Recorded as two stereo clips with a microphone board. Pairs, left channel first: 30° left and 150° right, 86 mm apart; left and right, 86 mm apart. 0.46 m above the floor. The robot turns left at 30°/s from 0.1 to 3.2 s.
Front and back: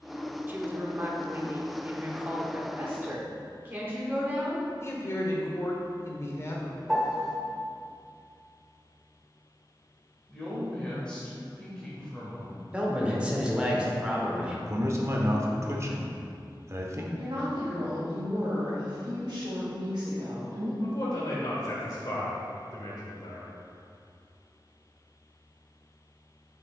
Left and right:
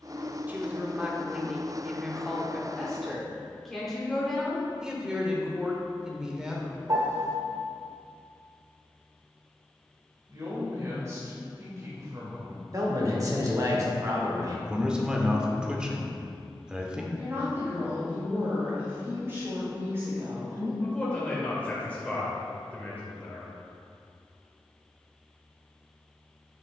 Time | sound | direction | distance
0.5 | a woman speaking | 125° right | 0.8 m
2.8 | a woman speaking | 175° right | 1.5 m
4.8 | a man speaking | 10° right | 1.1 m
6.9 | a piano | 65° right | 1.0 m
10.3 | a woman speaking | 45° right | 1.6 m
12.7 | a man speaking | 80° right | 1.2 m
14.7 | a man speaking | 165° right | 0.8 m
17.2 | a woman speaking | 145° right | 1.7 m
20.8 | a man speaking | 20° left | 1.7 m